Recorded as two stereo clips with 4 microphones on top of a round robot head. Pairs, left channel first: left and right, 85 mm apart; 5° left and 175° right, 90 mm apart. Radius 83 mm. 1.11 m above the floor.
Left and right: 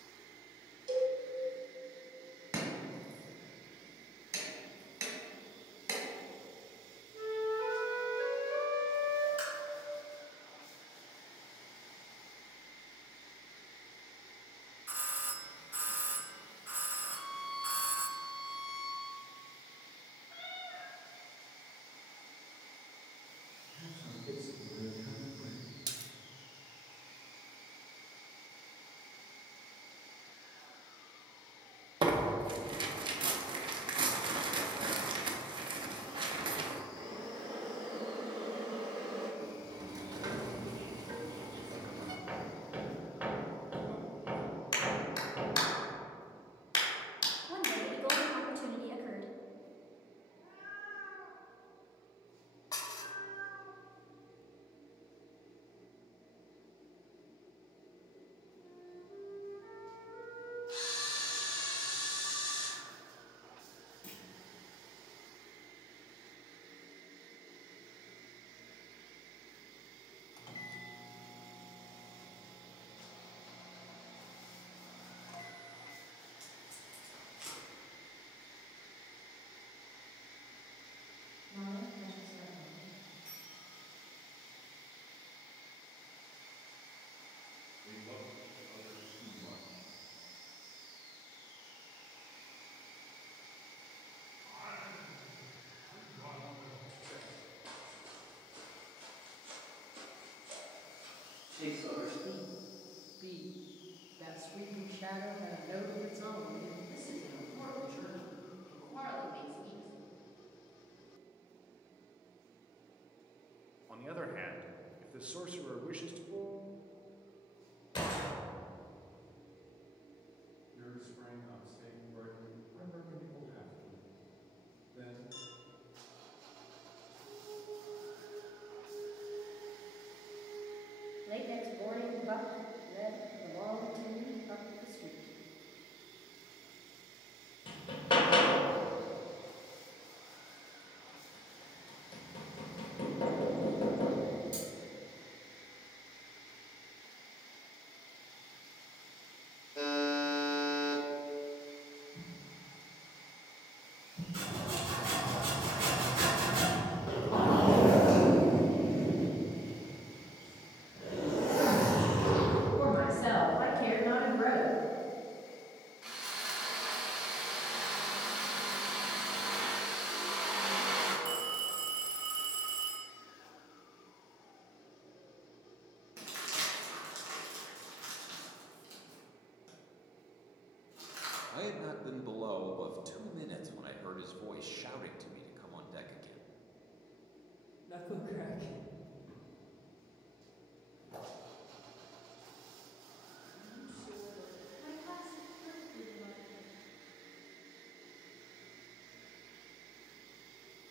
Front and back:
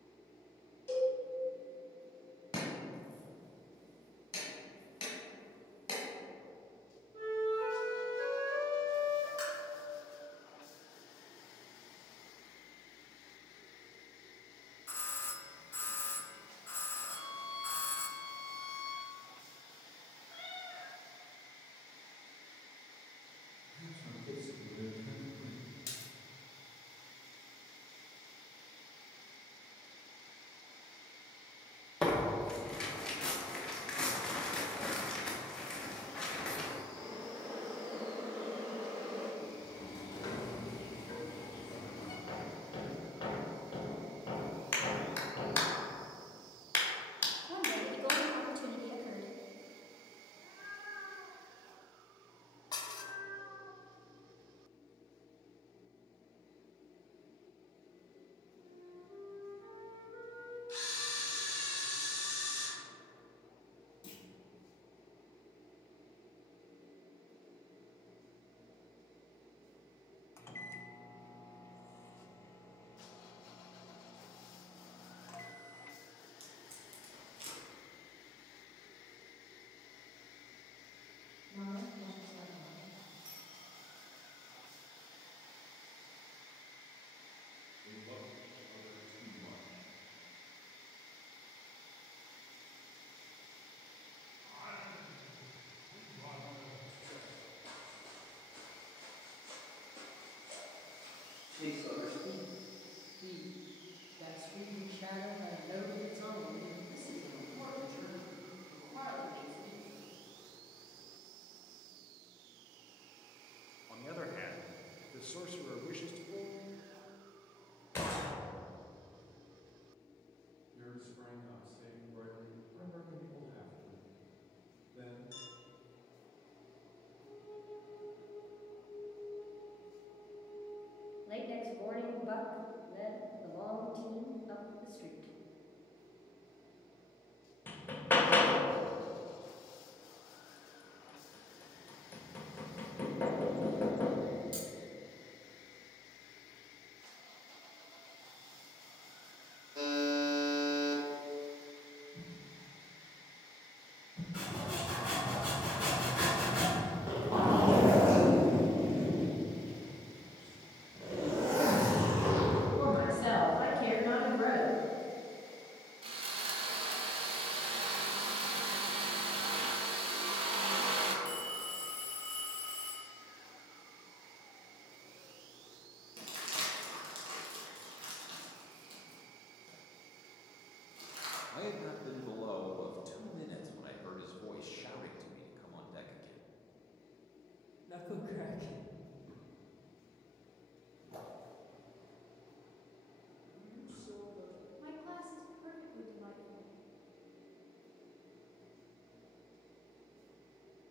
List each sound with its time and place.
0.9 s a cowbell: 65° right, 1.7 m
2.5 s chopping: 50° right, 1.4 m
7.1 s a flute: 120° right, 2.5 m
9.4 s tapping: 115° right, 1.7 m
14.9 s a doorbell: 40° right, 0.5 m
17.1 s a violin: straight behind, 1.2 m
20.3 s a cat meowing: 65° left, 1.2 m
23.7 s a man speaking: 140° right, 1.4 m
25.9 s a splash: 55° right, 0.7 m
32.0 s tearing paper: 75° right, 0.7 m
37.0 s boiling: 100° right, 0.6 m
39.4 s a sliding door: 50° right, 0.6 m
42.3 s hammering: 20° right, 0.8 m
44.7 s a clap: 70° left, 1.6 m
47.5 s a woman speaking: 155° right, 0.9 m
50.3 s a cat meowing: 125° left, 1.7 m
52.7 s dishes clattering: 45° left, 0.6 m
58.6 s a flute: 160° left, 1.0 m
60.7 s a camera shutter: 70° left, 2 m
64.0 s a clunk: 25° left, 0.6 m
70.4 s a microwave: 65° left, 0.7 m
76.4 s tape being pulled: 170° right, 1.2 m
81.5 s a woman speaking: 135° right, 1.8 m
83.2 s a bell: 155° left, 1.6 m
87.8 s a man speaking: 150° right, 1.1 m
94.4 s singing: 135° right, 1.5 m
96.9 s footsteps: 20° left, 1.2 m; by 102.1 s 115° right, 3 m
102.2 s a woman speaking: 140° right, 1.0 m
106.9 s a woman speaking: 150° left, 2 m
113.9 s a man speaking: 45° right, 0.7 m
116.3 s a piano: 90° right, 0.9 m
118.0 s a gunshot: 70° left, 1.5 m
120.7 s a man speaking: 145° right, 1.7 m
125.3 s a clink: 70° left, 1.6 m
127.2 s a flute: 60° right, 0.5 m
131.3 s a woman speaking: 65° right, 0.8 m
137.7 s hammering: 75° left, 0.6 m
144.5 s cutlery clinking: 140° right, 1.8 m
149.8 s a buzzer: 150° left, 1.7 m
152.1 s a whoosh: 95° left, 1.6 m
154.3 s sawing: 95° right, 1.5 m
156.9 s a zipper: 125° left, 2 m
162.8 s a woman speaking: 55° left, 1.6 m
166.0 s sawing: 175° right, 0.7 m
171.2 s a phone ringing: 65° right, 1.3 m
176.2 s crumpling: 150° right, 1.5 m
181.5 s a man speaking: 50° right, 0.6 m
187.9 s a crack: 55° left, 0.9 m
189.3 s a thud: 140° right, 1.8 m
193.3 s a man speaking: 115° right, 1.8 m
194.8 s a woman speaking: 150° left, 0.8 m